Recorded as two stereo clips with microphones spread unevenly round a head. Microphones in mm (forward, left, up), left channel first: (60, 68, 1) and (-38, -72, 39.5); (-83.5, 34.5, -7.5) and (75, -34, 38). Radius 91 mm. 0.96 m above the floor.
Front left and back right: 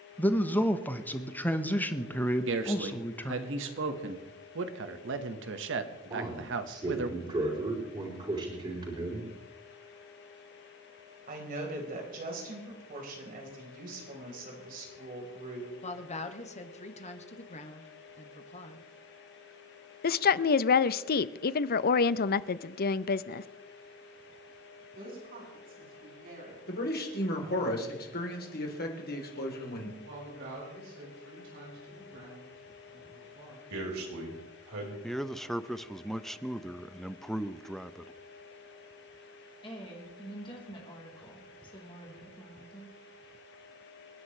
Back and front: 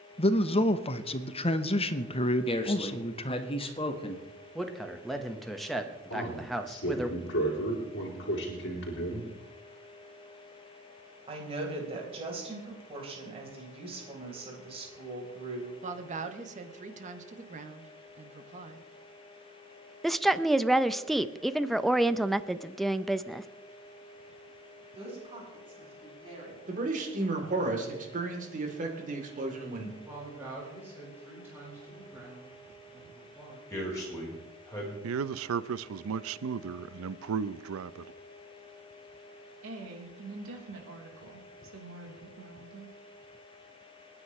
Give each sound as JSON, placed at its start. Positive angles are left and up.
{"t": 0.2, "sound": "a man speaking", "azimuth_deg": 125, "distance_m": 0.9}
{"t": 2.5, "sound": "a man speaking", "azimuth_deg": -150, "distance_m": 1.5}
{"t": 4.5, "sound": "a man speaking", "azimuth_deg": -125, "distance_m": 1.2}
{"t": 6.1, "sound": "a man speaking", "azimuth_deg": 170, "distance_m": 3.5}
{"t": 11.3, "sound": "a woman speaking", "azimuth_deg": -85, "distance_m": 4.0}
{"t": 15.8, "sound": "a woman speaking", "azimuth_deg": 30, "distance_m": 1.4}
{"t": 20.0, "sound": "a woman speaking", "azimuth_deg": 75, "distance_m": 0.5}
{"t": 24.9, "sound": "a woman speaking", "azimuth_deg": -90, "distance_m": 9.0}
{"t": 26.7, "sound": "a man speaking", "azimuth_deg": 25, "distance_m": 3.0}
{"t": 30.1, "sound": "a woman speaking", "azimuth_deg": -105, "distance_m": 4.5}
{"t": 33.7, "sound": "a man speaking", "azimuth_deg": -130, "distance_m": 4.5}
{"t": 35.0, "sound": "a man speaking", "azimuth_deg": -30, "distance_m": 0.6}
{"t": 39.6, "sound": "a woman speaking", "azimuth_deg": -5, "distance_m": 3.5}